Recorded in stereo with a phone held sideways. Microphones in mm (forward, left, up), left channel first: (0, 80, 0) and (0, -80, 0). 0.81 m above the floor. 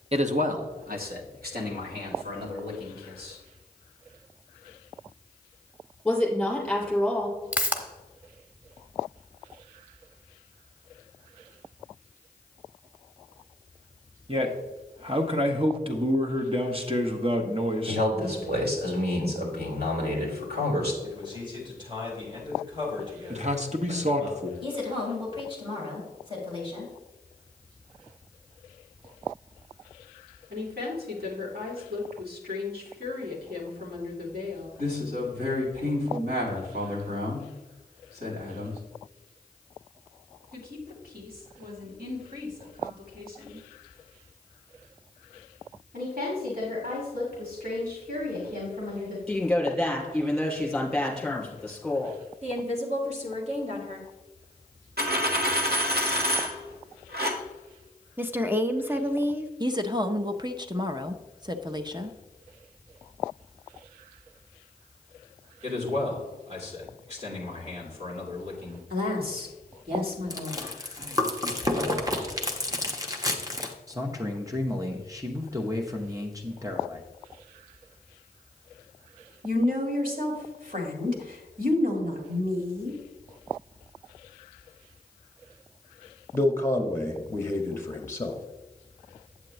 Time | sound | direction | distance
0.1 | a man speaking | 40° right (ahead or behind) | 0.6 m
6.0 | a woman speaking | centre (ahead or behind) | 3 m
7.5 | a pop | 10° right (ahead or behind) | 0.9 m
14.3 | a man speaking | 35° right (ahead or behind) | 1.0 m
17.9 | a man speaking | 80° right | 3 m
21.0 | a man speaking | 30° right (ahead or behind) | 4 m
23.3 | a man speaking | 45° right (ahead or behind) | 1.0 m
24.6 | a woman speaking | 30° right (ahead or behind) | 4 m
30.5 | a woman speaking | 75° right (ahead or behind) | 2.5 m
34.8 | a man speaking | 80° right | 4.5 m
40.5 | a woman speaking | 70° right (ahead or behind) | 3 m
45.9 | a woman speaking | 65° right (ahead or behind) | 2 m
49.3 | a woman speaking | 5° left (ahead or behind) | 2.5 m
52.4 | a woman speaking | 40° right (ahead or behind) | 1.9 m
55.0 | a dropped coin | 75° right (ahead or behind) | 1.2 m
58.2 | a woman speaking | 10° right (ahead or behind) | 0.6 m
59.6 | a woman speaking | 25° right (ahead or behind) | 0.5 m
65.6 | a man speaking | 40° right (ahead or behind) | 2.5 m
68.9 | a woman speaking | 65° right (ahead or behind) | 2.5 m
70.3 | chewing | 20° right (ahead or behind) | 1.0 m
73.9 | a man speaking | 20° right (ahead or behind) | 0.8 m
79.4 | a woman speaking | 60° right (ahead or behind) | 1.7 m
86.3 | a man speaking | 15° left (ahead or behind) | 0.9 m